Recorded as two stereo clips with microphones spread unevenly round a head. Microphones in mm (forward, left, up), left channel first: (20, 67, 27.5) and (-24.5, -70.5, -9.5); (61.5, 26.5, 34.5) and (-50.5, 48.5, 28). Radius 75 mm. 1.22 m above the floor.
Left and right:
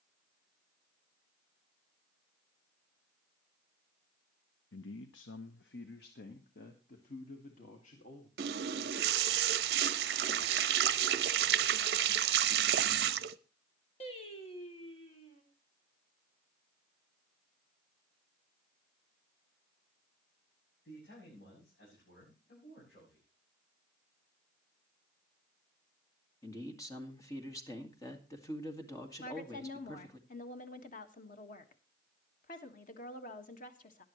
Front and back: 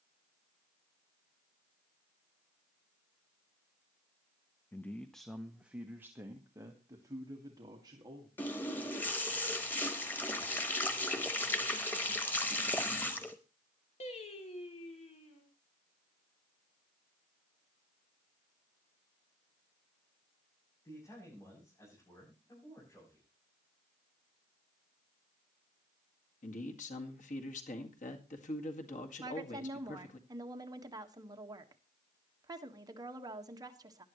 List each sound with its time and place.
4.7 s a man speaking: 60° left, 0.8 m; by 8.3 s 115° left, 2.5 m
8.4 s a running tap: 85° right, 0.7 m
14.0 s singing: 20° left, 3 m
20.9 s a man speaking: 55° left, 8 m
26.4 s a man speaking: straight ahead, 2 m
29.2 s a woman speaking: 115° left, 1.7 m